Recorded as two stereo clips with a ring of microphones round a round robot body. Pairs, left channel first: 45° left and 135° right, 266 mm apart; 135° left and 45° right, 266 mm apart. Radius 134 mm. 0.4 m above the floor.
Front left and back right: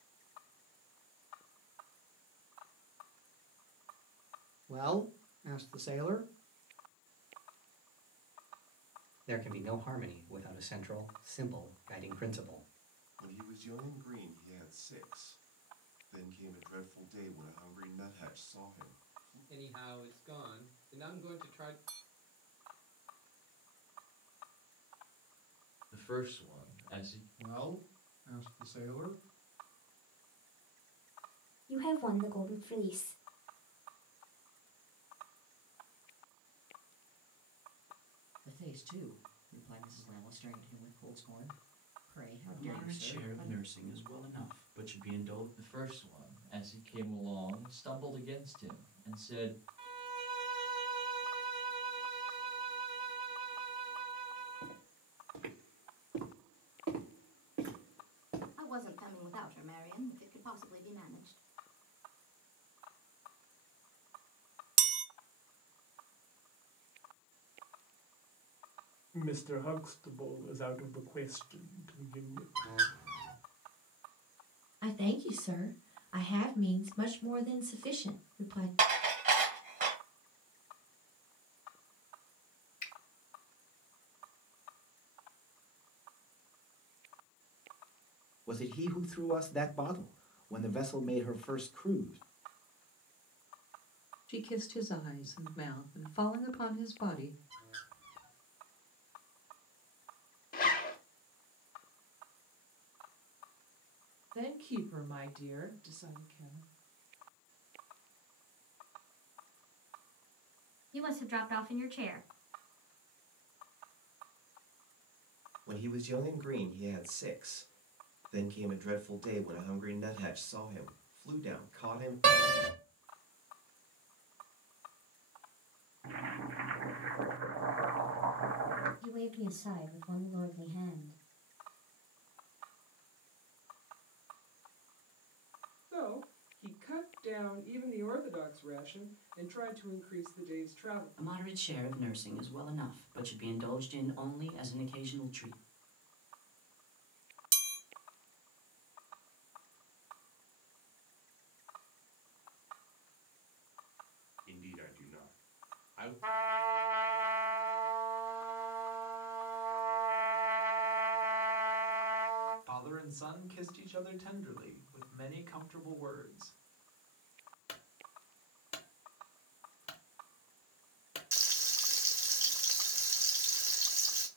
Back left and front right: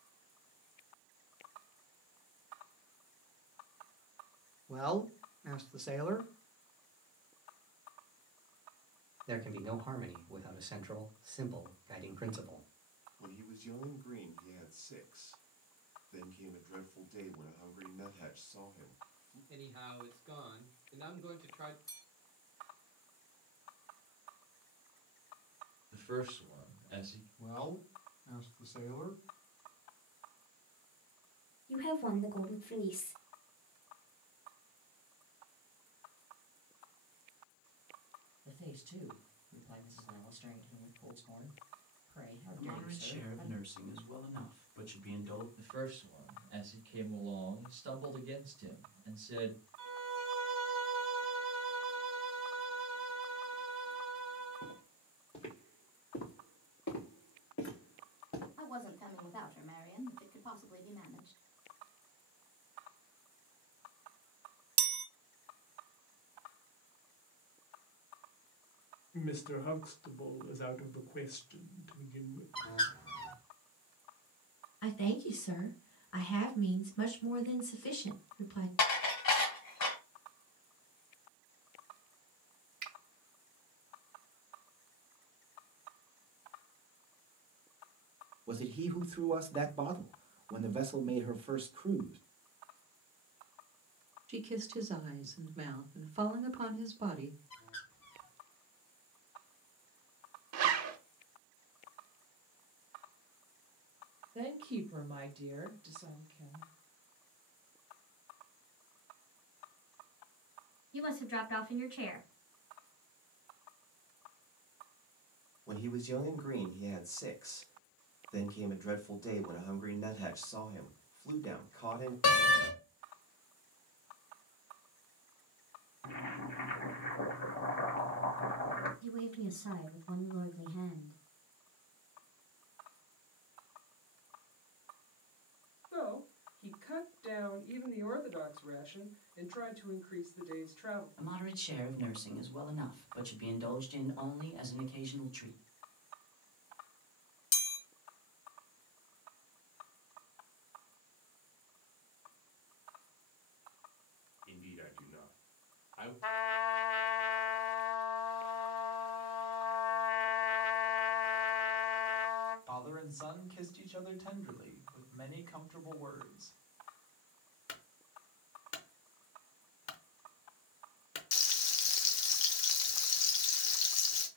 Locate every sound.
4.7 s a man speaking: 130° right, 0.8 m
9.3 s a man speaking: 105° right, 1.3 m
13.2 s a man speaking: 165° right, 1.9 m
19.5 s a man speaking: 80° right, 1.5 m
21.9 s a bell: 150° right, 2.5 m
25.9 s a man speaking: 30° right, 1.7 m
27.4 s a man speaking: 160° right, 2.5 m
31.7 s a woman speaking: 110° left, 1.1 m
38.5 s a man speaking: 130° right, 2.5 m
42.6 s a man speaking: 175° right, 2.5 m
45.6 s a man speaking: 45° right, 1.6 m
49.8 s a violin: 65° right, 1.5 m
54.6 s footsteps: 150° right, 2.5 m; by 58.5 s 165° left, 1.9 m
58.6 s a woman speaking: 150° right, 2 m
64.8 s a chime: 115° right, 0.7 m
69.1 s a woman speaking: 120° left, 1.0 m
72.5 s a bird: 155° right, 1.8 m
74.8 s a woman speaking: 155° left, 2 m
78.8 s dishes clattering: 165° left, 1.5 m
82.8 s a finger snap: 5° right, 1.1 m
88.5 s a man speaking: 35° right, 0.8 m
94.3 s a woman speaking: 5° right, 0.9 m
97.5 s a bird: 155° left, 2 m
100.5 s a zipper: 15° right, 0.7 m
104.3 s a woman speaking: 110° right, 1.3 m
110.9 s a woman speaking: 175° left, 2.5 m
115.7 s a man speaking: 150° right, 1.6 m
122.2 s a door slam: 165° left, 1.2 m
126.0 s boiling: 170° right, 1.3 m
129.0 s a woman speaking: 165° left, 2.0 m
135.9 s a woman speaking: straight behind, 2 m
141.2 s a man speaking: 150° right, 2.5 m
147.5 s a chime: 170° right, 1.3 m
154.5 s a man speaking: 170° right, 1.5 m
156.2 s a trumpet: 145° left, 0.6 m
162.7 s a man speaking: 150° right, 3 m
167.7 s a clunk: 105° left, 0.6 m
171.3 s frying: 145° left, 0.7 m